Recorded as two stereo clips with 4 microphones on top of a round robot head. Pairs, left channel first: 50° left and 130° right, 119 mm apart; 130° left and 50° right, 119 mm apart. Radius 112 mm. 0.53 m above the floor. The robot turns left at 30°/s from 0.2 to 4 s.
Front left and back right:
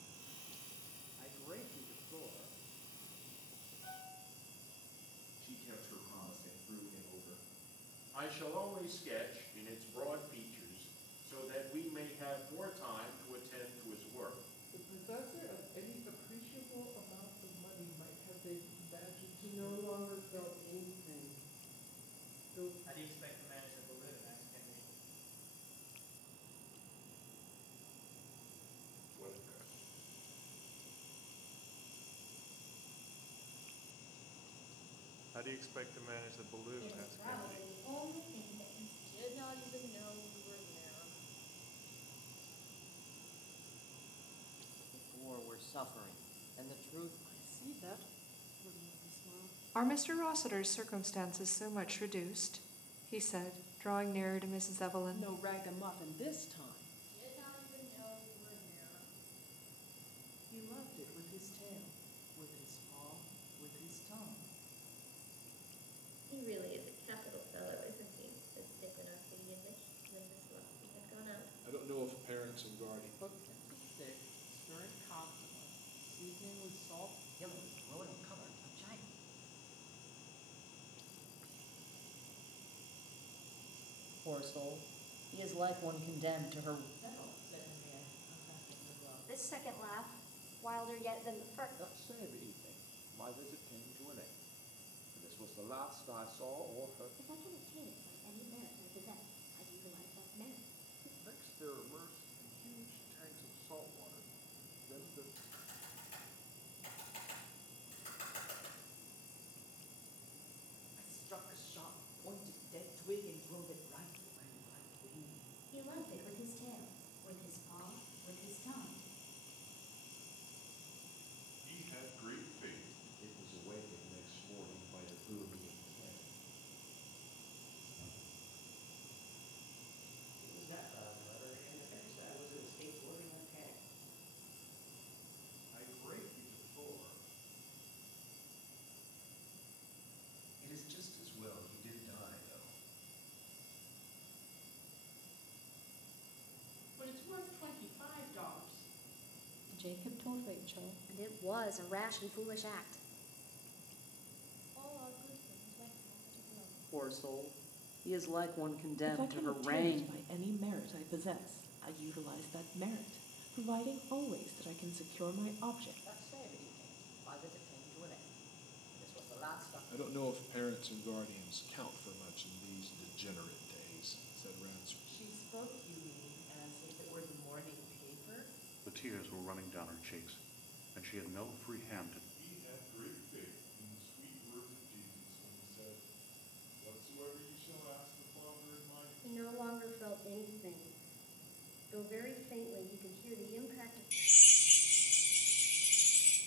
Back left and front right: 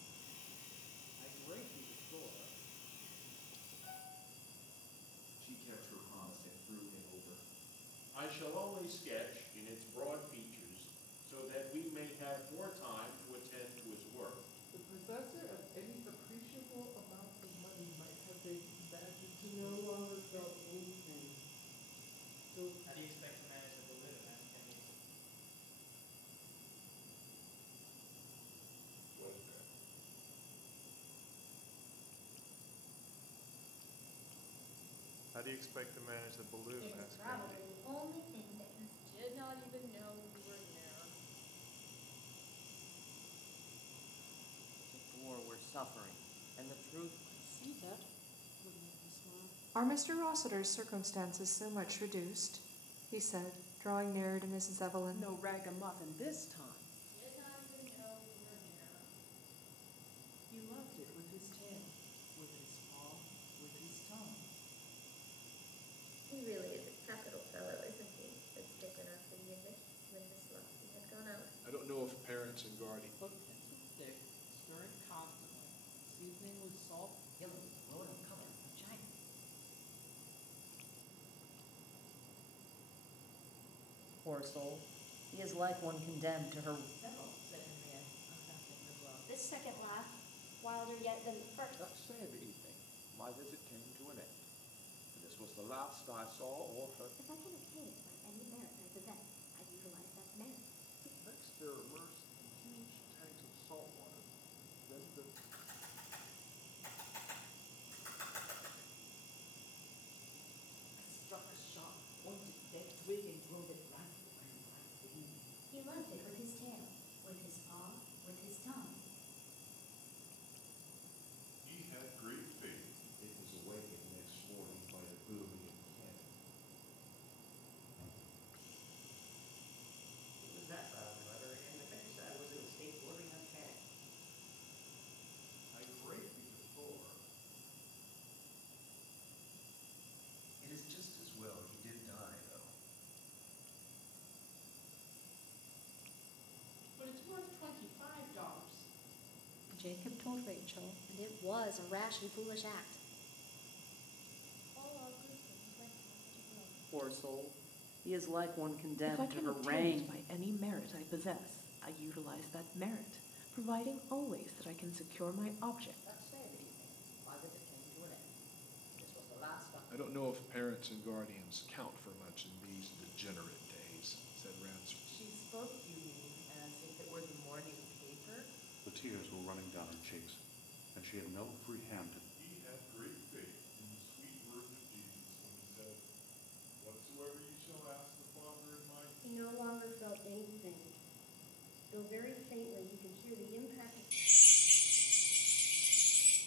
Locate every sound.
1.2 s a man speaking: 140° left, 1.4 m; by 2.6 s 100° left, 1.4 m
3.8 s a piano: 105° left, 5.5 m; by 4.3 s 100° left, 5.5 m
5.4 s a man speaking: 95° left, 6 m
8.1 s a man speaking: 125° left, 4.5 m
14.7 s a woman speaking: 75° left, 1.9 m
19.4 s a woman speaking: 100° left, 3 m
22.9 s a man speaking: 115° left, 7 m
29.1 s a man speaking: 130° left, 7.5 m
35.3 s a man speaking: 85° right, 0.9 m
36.8 s a woman speaking: 50° left, 4 m
39.1 s a woman speaking: 20° left, 1.6 m
44.9 s a man speaking: 70° left, 1.1 m
47.2 s a woman speaking: 160° left, 1.3 m
49.8 s a woman speaking: 25° right, 0.9 m
55.1 s a woman speaking: 70° left, 1.2 m
57.1 s a woman speaking: 110° left, 4 m
60.5 s a woman speaking: 105° left, 1.8 m
66.3 s a woman speaking: 120° right, 2 m
71.6 s a man speaking: 135° right, 1.5 m
73.2 s a woman speaking: 105° left, 1.3 m
77.4 s a man speaking: 155° left, 3 m
84.2 s a woman speaking: 105° right, 1.3 m
87.0 s a woman speaking: 65° left, 8 m
89.3 s a woman speaking: 115° left, 1.9 m
91.8 s a man speaking: 130° right, 1.0 m
97.2 s a woman speaking: 160° right, 1.8 m
101.2 s a man speaking: 165° left, 1.4 m
105.3 s typing on a keyboard: 65° left, 8.5 m
111.0 s a man speaking: 105° left, 2.5 m
115.7 s a woman speaking: 65° left, 3 m
121.6 s a man speaking: 90° left, 4.5 m
123.2 s a man speaking: 100° left, 3 m
128.0 s a cupboard door: 55° left, 8 m
130.4 s a man speaking: 30° left, 3 m
135.7 s a man speaking: 85° left, 4.5 m
140.6 s a man speaking: 65° left, 4 m
147.0 s a woman speaking: 90° left, 6 m
149.7 s a woman speaking: 145° right, 1.5 m
151.1 s a woman speaking: 105° left, 1.1 m
154.8 s a woman speaking: straight behind, 2.5 m
156.9 s a woman speaking: 5° left, 1.0 m
159.1 s a woman speaking: 150° right, 0.9 m
166.0 s a man speaking: 115° left, 3 m
169.9 s a man speaking: 55° left, 0.8 m
175.1 s a woman speaking: 55° left, 2.5 m
178.8 s a man speaking: 125° left, 1.3 m
182.3 s a man speaking: 70° left, 6.5 m
189.2 s a woman speaking: 135° left, 3 m
194.1 s a drill: 80° left, 2 m